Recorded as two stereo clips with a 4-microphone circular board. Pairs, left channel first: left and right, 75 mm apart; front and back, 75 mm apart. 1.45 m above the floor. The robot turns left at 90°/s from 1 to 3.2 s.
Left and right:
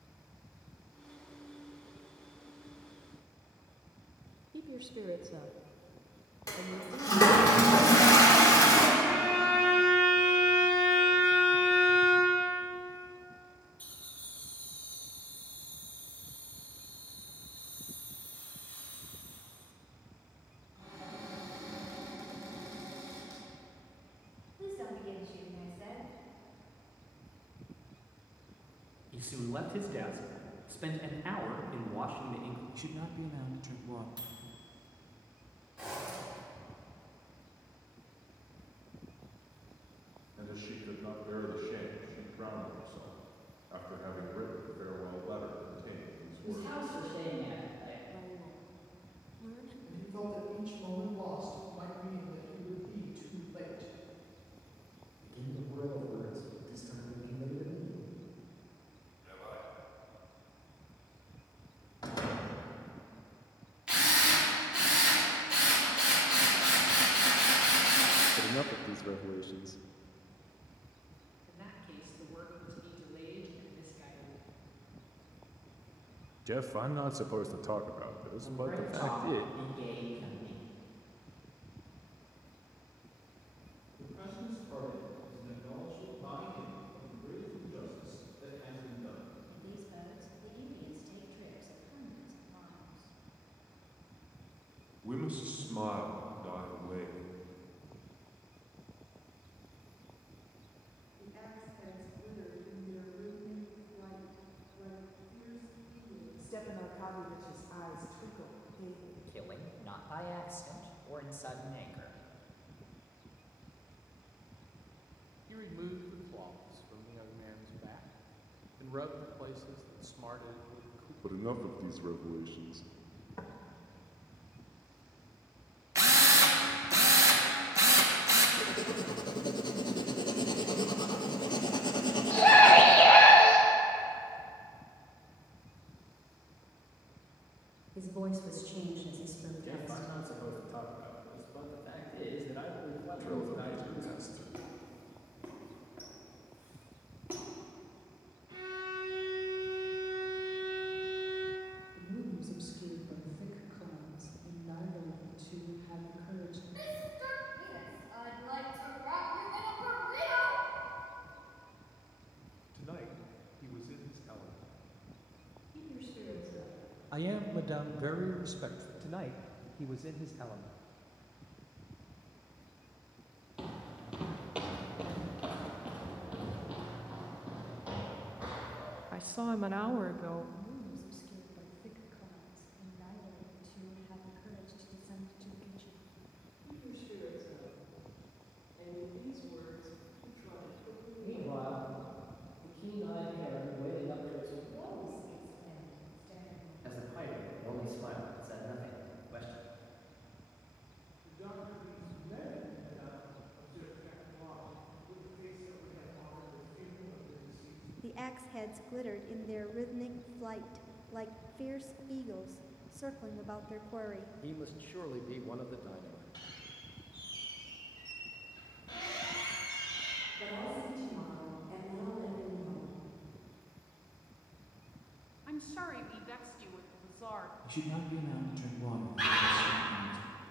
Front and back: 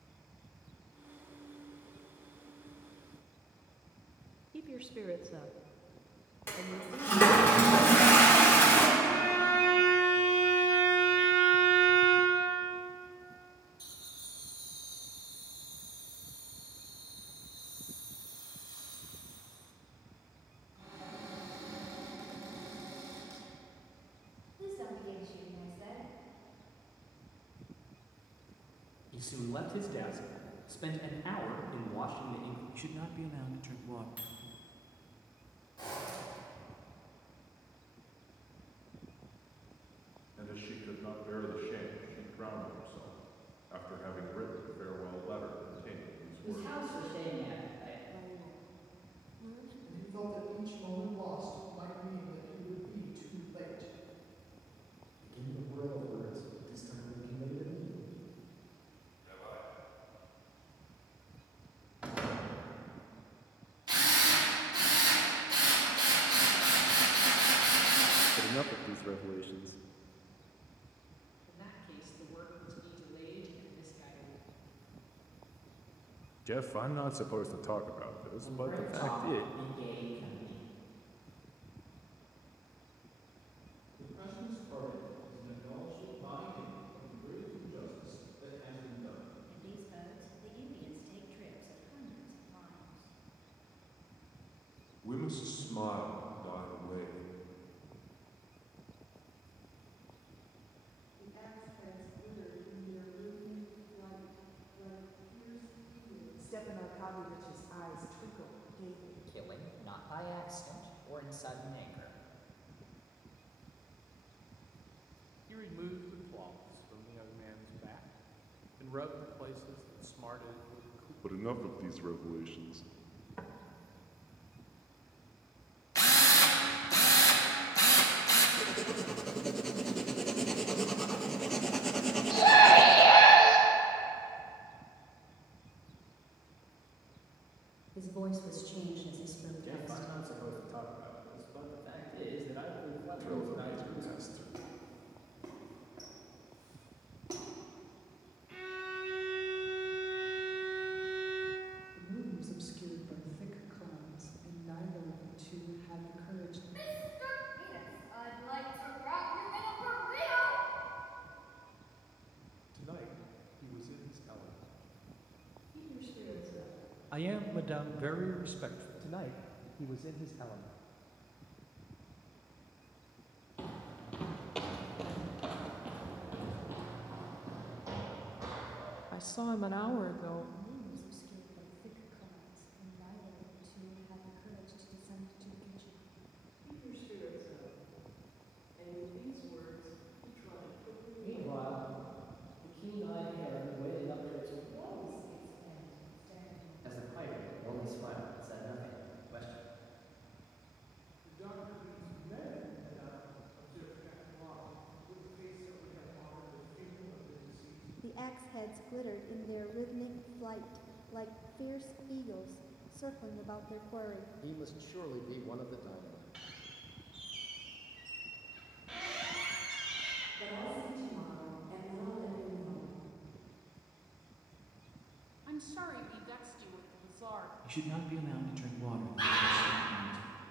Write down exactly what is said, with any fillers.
Keep your spirits up. And please don't begin shooting, I said. He soon left his desk, spent an hour in washing the ink. You should not be allowed to drink water. And as she could not bear the shame, she drowned herself after having written the farewell letter containing these words. How's the shame yet? And he felt that each moment lost might mean that it would be too late. Beginning of royal words, but this time we can live in. Enough of these revelations. In that case, the work must be delayed and misguided. Jeff, I'm not supposed to talk about this, but the fact is... The President's verdict is an acknowledgement by him of the great injustice that has been done. In these votes, the Indians take trips of hundreds of miles. We must smile and die away. Stepan Arkadyevich's eyes twinkled daily. Killing, not by accident or in sudden anger. He removed the cloths from the young man's back and rubbed the places that smarted with cool. But enough of these revelations. His voice was changed as he spoke. Jeff, I'm not supposed to talk about this, but the fact is that I believe what drove the test. The moon was obscured by thick clouds, and neither of the two had the courage. Mister Venus, I'd like to wrap you in a burrito! Tonight, he was in his element. Keep your spirits up. I am, Madame, very respectful. Tonight, he was in his element. I saw him an hour ago. The moon was obscured by thick clouds, and neither of the two had the courage to descend to the kitchen. Keep your spirits up. And with these words, he tried quickly. Meanwhile, the keen-eyed Heron waited up there to always as a pirate, only smiled and said nothing. Question. The doctor these men had observed Captain Locke with the face that would have honored the figure of the deceased. The axe heads glittered in their rhythmic flight, like fierce eagles circling about their quarry. He must surely be one of the dying. But I'll see tomorrow, and we'll let him know. I'm sorry we vexed you with the bazaar. You should not be allowed to drink water.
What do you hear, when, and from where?
4.5 s a woman speaking: 105° right, 0.8 m
6.5 s a toilet flushing: 55° left, 1.8 m
9.0 s a violin: 10° right, 5 m
13.8 s laughter: 20° left, 1.1 m
20.8 s a cupboard door: 135° right, 5 m
24.6 s a woman speaking: 160° right, 4 m
29.1 s a man speaking: 25° right, 1.6 m
32.7 s a man speaking: 120° right, 1.0 m
34.2 s a microwave: 110° right, 1.2 m
35.8 s a zipper: 10° right, 4 m
40.4 s a man speaking: 65° right, 2 m
46.4 s a man speaking: 110° right, 3 m
48.1 s a woman speaking: 175° left, 1.4 m
49.9 s a woman speaking: 165° right, 5.5 m
55.2 s a man speaking: 135° right, 4 m
59.2 s a man speaking: straight ahead, 5.5 m
62.0 s a door slam: 110° left, 1.9 m
63.9 s a drill: 165° right, 4.5 m
68.4 s a man speaking: 60° left, 0.6 m
71.5 s a woman speaking: 25° right, 3 m
76.5 s a man speaking: 50° right, 0.5 m
78.4 s a woman speaking: 10° left, 1.8 m
83.9 s a man speaking: 170° right, 4.5 m
89.5 s a woman speaking: 115° right, 2.5 m
95.0 s a man speaking: 20° right, 1.6 m
101.2 s a woman speaking: 5° right, 5 m
106.4 s a woman speaking: 50° left, 1.2 m
109.3 s a man speaking: 30° left, 1.3 m
115.5 s a man speaking: 130° right, 0.9 m
121.2 s a man speaking: 100° right, 0.8 m
123.4 s knocking: 70° left, 1.0 m
126.0 s a drill: 45° right, 1.3 m
128.6 s writing: 85° left, 0.8 m
132.3 s a scream: 25° left, 1.2 m
137.9 s a woman speaking: 30° right, 1.9 m
139.6 s a man speaking: 140° left, 2.5 m
143.2 s a man speaking: 145° left, 1.5 m
144.5 s a squeak: 150° right, 2.5 m
148.5 s a violin: 105° right, 1.0 m
152.0 s a woman speaking: 95° right, 2.5 m
156.8 s a shout: 65° right, 1.8 m
162.7 s a man speaking: 160° left, 1.1 m
165.7 s a woman speaking: 170° left, 3.5 m
167.1 s a man speaking: 115° right, 0.8 m
169.0 s a man speaking: 5° right, 0.5 m
173.6 s footsteps: 20° right, 1.6 m; by 179.0 s 160° right, 2.5 m
179.1 s a woman speaking: 20° right, 0.5 m
180.5 s a woman speaking: 165° left, 1.7 m
186.7 s a woman speaking: 50° left, 4 m
191.2 s a man speaking: 50° left, 3 m
194.6 s a woman speaking: 170° right, 5 m
196.8 s a man speaking: 160° right, 3.5 m
201.2 s a woman speaking: 130° right, 4 m
208.0 s a woman speaking: 5° right, 0.7 m
214.4 s a man speaking: 25° left, 0.9 m
216.3 s a squeak: 100° left, 2.5 m
220.4 s a woman speaking: 150° right, 5 m
225.5 s a woman speaking: 165° left, 0.9 m
227.6 s a man speaking: 100° left, 1.0 m
229.2 s a bird: straight ahead, 5.5 m